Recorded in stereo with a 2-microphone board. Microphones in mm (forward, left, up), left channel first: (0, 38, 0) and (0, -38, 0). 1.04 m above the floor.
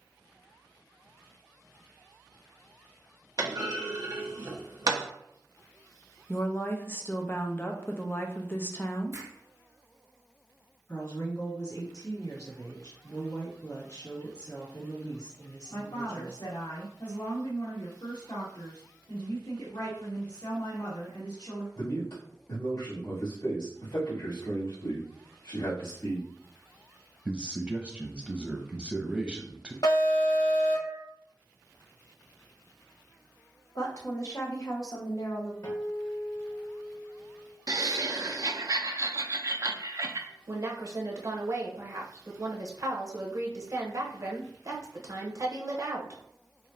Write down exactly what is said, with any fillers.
Your life is still bound up with the life of this town? Charles Ringgold was eighteen years of age. No white blood showed itself in the least in his My father, said I, has long been one of your first doctors, and do you think it right for him to expel my mother and his children? The mute emotion of his face affected her strangely. She had to speak. His suggestions deserve consideration, too. But when the shabby house on the narrow little... When Nackerson had gone away, perhaps, with one of his pals who agreed to stand back of him, that's the time Teddy lit out.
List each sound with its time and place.
3.4 s a clunk: 55° right (ahead or behind), 1.2 m
6.3 s a woman speaking: 25° left (ahead or behind), 0.7 m
9.1 s a finger snap: 45° right (ahead or behind), 1.8 m
10.9 s a woman speaking: 50° left (ahead or behind), 2 m
15.7 s a woman speaking: 80° left, 1.4 m
21.8 s a man speaking: 70° left (ahead or behind), 2 m
27.2 s a man speaking: 20° right (ahead or behind), 0.6 m
29.8 s an alarm: 80° left, 2.5 m
33.8 s a woman speaking: 50° left (ahead or behind), 1.1 m
35.6 s a guitar: 60° left (ahead or behind), 1.4 m
37.7 s laughter: 50° right (ahead or behind), 0.5 m
40.5 s a woman speaking: 45° right (ahead or behind), 0.9 m